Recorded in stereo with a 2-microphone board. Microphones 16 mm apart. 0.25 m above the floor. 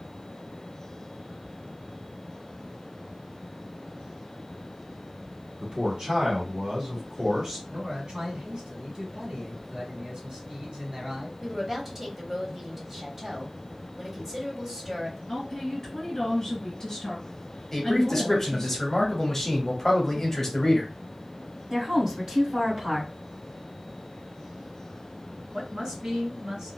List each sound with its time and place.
5.6 s a man speaking: 55° right (ahead or behind), 2 m; by 7.6 s 25° right (ahead or behind), 1.5 m
7.7 s a man speaking: 55° right (ahead or behind), 1.6 m
11.4 s a woman speaking: 25° right (ahead or behind), 0.9 m
15.3 s a woman speaking: 35° left (ahead or behind), 1.8 m
17.7 s a man speaking: 25° left (ahead or behind), 1.0 m
21.7 s a woman speaking: 45° right (ahead or behind), 2.0 m
25.5 s a woman speaking: 55° right (ahead or behind), 1.8 m